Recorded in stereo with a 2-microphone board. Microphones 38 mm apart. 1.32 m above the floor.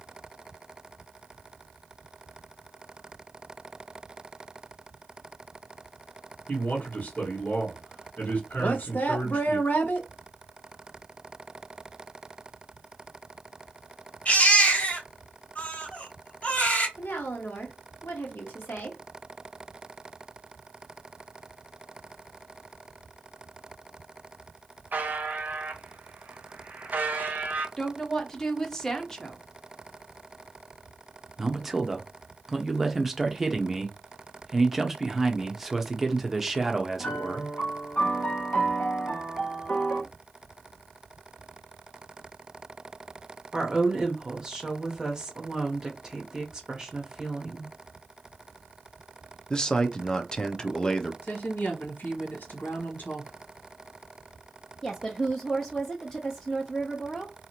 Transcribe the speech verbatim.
He wanted to study law, and his parents encouraged him. What's that, Brer Rabbit? Now, Eleanor, what have you to say? Don't know what to do with Sancho. Now, Matilda, don't you let him start hitting me. And he jumps behind me so as to get into the shadow, as it were. Our own impulse shall with us alone dictate the expression of feeling. This sight did not tend to allay the... Set in the oven a few minutes to brown on top. Yes, but whose horse was it that took us to North Riverboro?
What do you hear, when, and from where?
6.5 s a man speaking: 40° left (ahead or behind), 1.5 m
8.6 s a woman speaking: 50° left (ahead or behind), 0.8 m
14.2 s a baby crying: 40° left (ahead or behind), 1.5 m
17.0 s a woman speaking: 65° left (ahead or behind), 1.1 m
24.9 s a buzzer: 55° right (ahead or behind), 0.7 m
27.8 s a woman speaking: 10° left (ahead or behind), 0.8 m
31.4 s a man speaking: 5° right (ahead or behind), 0.7 m
37.0 s a piano: 40° left (ahead or behind), 1.3 m
43.5 s a woman speaking: 15° right (ahead or behind), 0.8 m
49.5 s a man speaking: 20° left (ahead or behind), 0.5 m
51.2 s a woman speaking: 60° left (ahead or behind), 1.7 m
54.8 s a woman speaking: 10° left (ahead or behind), 0.6 m